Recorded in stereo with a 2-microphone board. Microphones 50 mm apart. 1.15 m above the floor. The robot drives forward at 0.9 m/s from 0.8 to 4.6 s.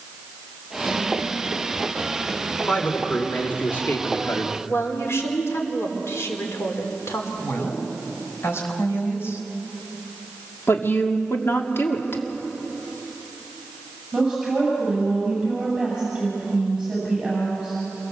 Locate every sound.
2.7 s a man speaking: 30° left (ahead or behind), 3 m; by 4.6 s 60° left (ahead or behind), 1.8 m
4.7 s a woman speaking: 65° left (ahead or behind), 4.5 m
7.4 s a woman speaking: 60° left (ahead or behind), 6 m
10.7 s a woman speaking: 55° left (ahead or behind), 2.5 m
14.1 s a woman speaking: 10° right (ahead or behind), 6.5 m